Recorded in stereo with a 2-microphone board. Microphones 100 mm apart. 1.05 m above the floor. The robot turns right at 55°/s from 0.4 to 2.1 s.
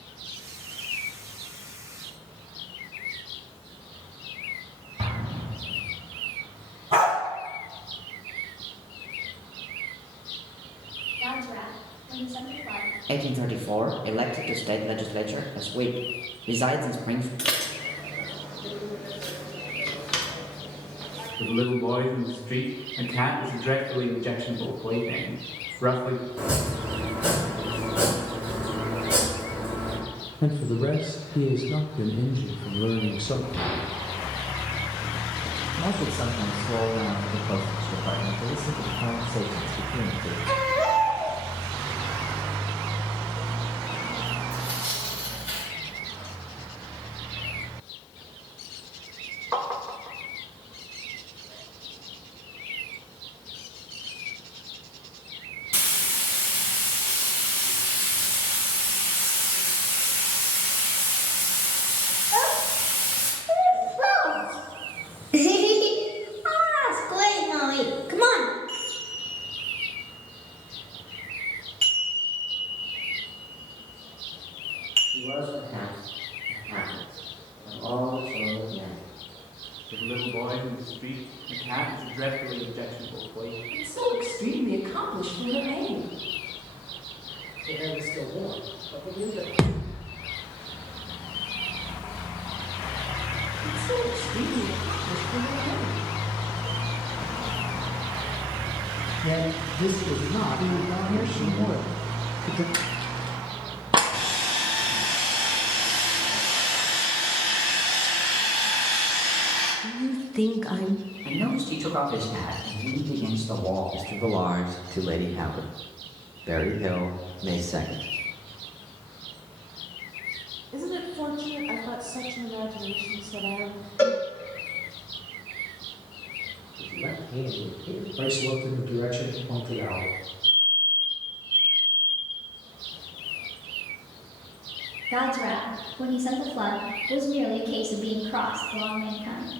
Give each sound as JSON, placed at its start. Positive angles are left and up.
{"t": 5.0, "sound": "an explosion", "side_deg": -65, "distance_m": 0.8}
{"t": 6.9, "sound": "a dog barking", "side_deg": -75, "distance_m": 2.5}
{"t": 11.2, "sound": "a woman speaking", "side_deg": -45, "distance_m": 3.0}
{"t": 13.1, "sound": "a man speaking", "side_deg": -65, "distance_m": 0.8}
{"t": 17.4, "sound": "dishes clattering", "side_deg": 5, "distance_m": 1.1}
{"t": 21.4, "sound": "a man speaking", "side_deg": 25, "distance_m": 1.6}
{"t": 26.4, "sound": "chopping", "side_deg": -15, "distance_m": 3.0}
{"t": 30.4, "sound": "a man speaking", "side_deg": 50, "distance_m": 0.6}
{"t": 33.5, "sound": "a gunshot", "side_deg": 10, "distance_m": 2.5}
{"t": 35.8, "sound": "a man speaking", "side_deg": 20, "distance_m": 0.6}
{"t": 40.5, "sound": "a baby crying", "side_deg": 0, "distance_m": 1.4}
{"t": 44.5, "sound": "tearing paper", "side_deg": -25, "distance_m": 2.0}
{"t": 49.5, "sound": "tapping", "side_deg": -20, "distance_m": 0.6}
{"t": 55.7, "sound": "frying", "side_deg": -25, "distance_m": 2.0}
{"t": 62.3, "sound": "a child speaking", "side_deg": -20, "distance_m": 1.1}
{"t": 68.7, "sound": "a chime", "side_deg": -80, "distance_m": 2.0}
{"t": 75.1, "sound": "a man speaking", "side_deg": -45, "distance_m": 1.5}
{"t": 79.9, "sound": "a man speaking", "side_deg": -30, "distance_m": 0.9}
{"t": 83.7, "sound": "a woman speaking", "side_deg": -55, "distance_m": 2.0}
{"t": 87.7, "sound": "a man speaking", "side_deg": 5, "distance_m": 1.7}
{"t": 89.6, "sound": "a thud", "side_deg": 5, "distance_m": 0.7}
{"t": 93.6, "sound": "a woman speaking", "side_deg": -75, "distance_m": 1.1}
{"t": 99.2, "sound": "a man speaking", "side_deg": 50, "distance_m": 0.8}
{"t": 100.5, "sound": "a woman speaking", "side_deg": -10, "distance_m": 0.6}
{"t": 102.7, "sound": "crushing", "side_deg": -50, "distance_m": 0.8}
{"t": 104.1, "sound": "sawing", "side_deg": 5, "distance_m": 3.0}
{"t": 109.8, "sound": "a woman speaking", "side_deg": -5, "distance_m": 0.7}
{"t": 111.2, "sound": "a man speaking", "side_deg": -30, "distance_m": 1.6}
{"t": 113.9, "sound": "a man speaking", "side_deg": -30, "distance_m": 0.8}
{"t": 120.7, "sound": "a woman speaking", "side_deg": -40, "distance_m": 0.8}
{"t": 124.0, "sound": "a cowbell", "side_deg": 20, "distance_m": 1.1}
{"t": 126.8, "sound": "a man speaking", "side_deg": 10, "distance_m": 0.9}
{"t": 128.2, "sound": "a man speaking", "side_deg": -50, "distance_m": 2.0}
{"t": 130.4, "sound": "a fire alarm", "side_deg": -50, "distance_m": 3.0}
{"t": 135.1, "sound": "a woman speaking", "side_deg": -65, "distance_m": 1.4}